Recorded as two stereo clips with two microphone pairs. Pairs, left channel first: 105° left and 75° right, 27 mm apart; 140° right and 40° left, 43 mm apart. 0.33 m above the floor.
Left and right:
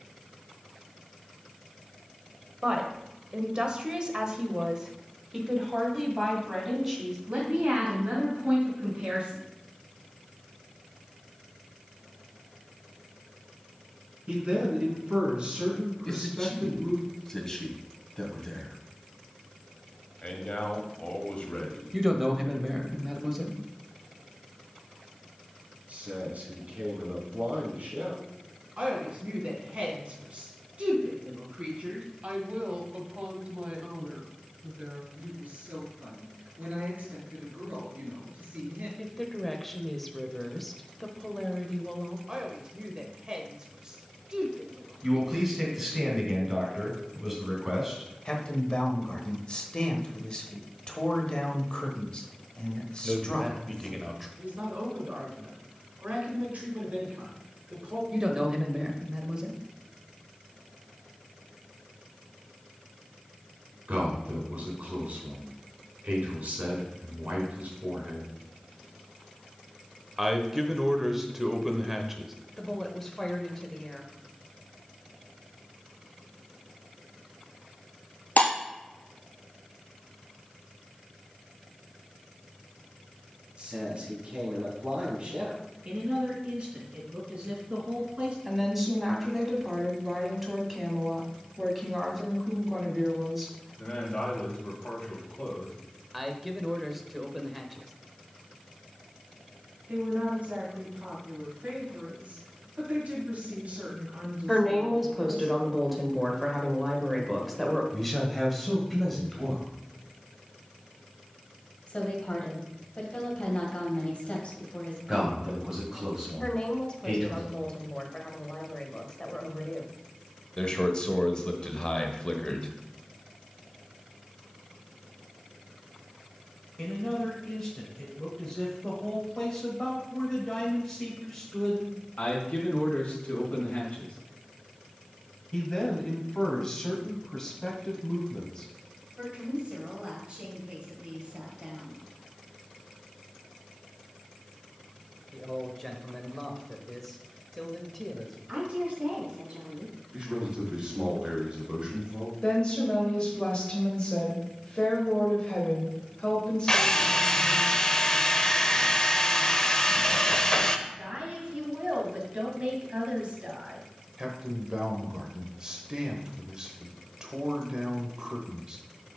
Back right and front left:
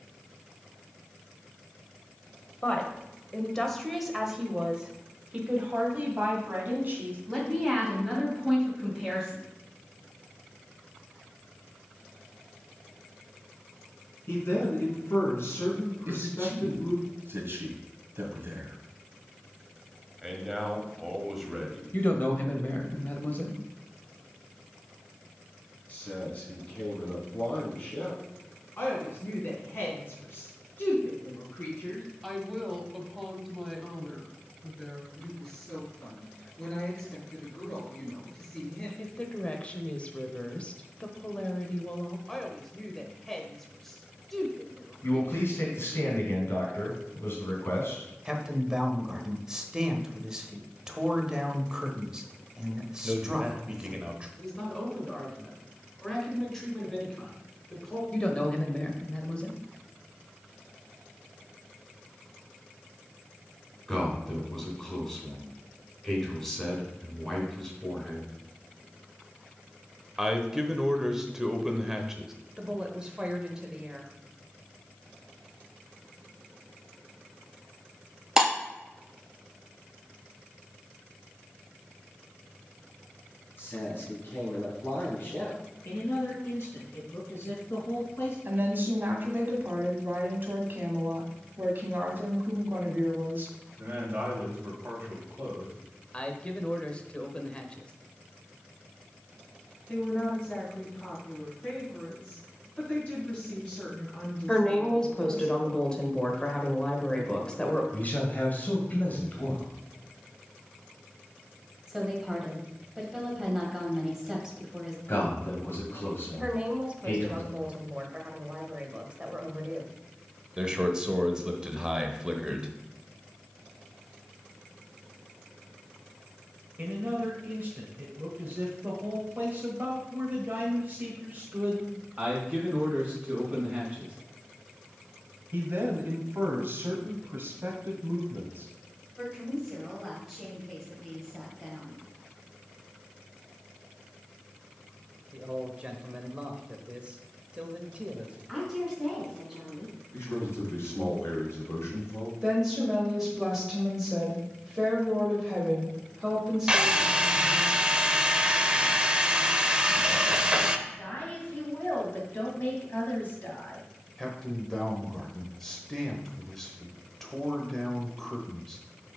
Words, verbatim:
But, industrious as he was, he could hardly buy bread and cheese. Let me add another point of comparison. He then infers certain prospective movements, said she, that were there. And now all was ready. You don't know him in American, mademoiselle? Says he came in a flying ship. I always knew that heads were stupid little creatures. I will, upon my honor, there. It was so funny when I expected a girl, you know, to see him. If the direction is reversed, the polarity will also. I always knew that heads were stupid. You will please take the stand again, Doctor, was the request. Captain Baumgarten stamped with his feet, tore down curtains, and struck. No, be taken out. He's not open to argument or academic treatment of any kind. The cult. You don't know him in American, mademoiselle? God, that was a close one. Ato said and wiped his forehead. I've given orders to open the hatches. The bullet was fired into the air. Says he came in a flying ship. In another instant, it looked as if the whole place... And then soon after they departed, riding toward Camelot, where King Arthur and Queen Guinevere was. The man's eyelids were partially closed. I've given orders to open the hatches. They were not exactly popular favorites, but they did receive certain undesirables. Her name was posted on the bulletin board for having library books that were... We shall have so pleasant walk. So they parted, but Philip had not gone many steps before his... God, but it was a close one. Her name was posted on the bulletin board for having library books that were overdue. Their short swords lifted high flickered. In another instant, it looked as if the whole place about where the diamond seekers stood... I have given orders to open the hatches. He then infers certain prospective movements. Bertram and Cyril laughed shamefacedly, sat down. The old gentleman laughed at this, filled in tears. I dare say, said Johnny. These relatively small areas of ocean flow. Then Sir Melius blessed him and said, Fair Lord of Heaven, help and save. Die if you will, but don't make others die. Captain Baumgarten stamped with his feet, tore down curtains,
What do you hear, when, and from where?
2.6 s a woman speaking: 105° right, 1.2 m; by 7.2 s 5° left, 2 m
7.3 s a woman speaking: 65° right, 2.5 m
14.3 s a man speaking: 125° right, 3.5 m
16.1 s a man speaking: 35° left, 1.7 m
20.2 s a man speaking: 120° left, 1.5 m
21.9 s a man speaking: 150° right, 1.2 m
25.9 s a man speaking: 90° right, 2.5 m
28.8 s a woman speaking: 110° right, 3.5 m
32.2 s a woman speaking: 50° right, 1.5 m
35.1 s a woman speaking: 70° right, 4 m
39.0 s a woman speaking: 175° right, 0.9 m
42.3 s a woman speaking: 65° right, 1.0 m
45.0 s a man speaking: 155° right, 3 m
48.2 s a man speaking: 100° left, 1.1 m
53.0 s a man speaking: 5° left, 1.1 m
54.4 s a man speaking: 65° right, 3.5 m
58.1 s a man speaking: 100° right, 1.3 m
63.9 s a man speaking: 65° right, 3.5 m
70.2 s a man speaking: 20° right, 0.9 m
72.6 s a woman speaking: 50° left, 0.8 m
78.4 s breaking glass: 115° left, 2 m
83.6 s a man speaking: 120° right, 3 m
85.8 s a man speaking: 120° right, 3.5 m
88.5 s a woman speaking: 5° left, 2.0 m
93.8 s a man speaking: 70° left, 2 m
96.1 s a man speaking: 155° right, 0.9 m
99.9 s a woman speaking: 85° right, 3 m
104.5 s a woman speaking: 160° right, 1.2 m
107.9 s a man speaking: 170° right, 1.9 m
111.9 s a woman speaking: 110° left, 1.9 m
115.1 s a man speaking: 130° right, 2 m
116.4 s a woman speaking: 80° left, 1.1 m
120.6 s a man speaking: 90° left, 1.1 m
126.8 s a man speaking: 35° left, 1.7 m
132.2 s a man speaking: 95° left, 2.0 m
135.5 s a man speaking: 45° left, 1.5 m
139.2 s a woman speaking: 60° right, 2.0 m
145.3 s a man speaking: 30° left, 1.1 m
148.5 s a woman speaking: 55° right, 2.5 m
150.1 s a man speaking: 130° right, 4 m
152.4 s a woman speaking: 110° left, 1.6 m
156.7 s a drill: 70° left, 0.5 m
160.9 s a woman speaking: 105° right, 2.5 m
164.2 s a man speaking: 70° right, 0.9 m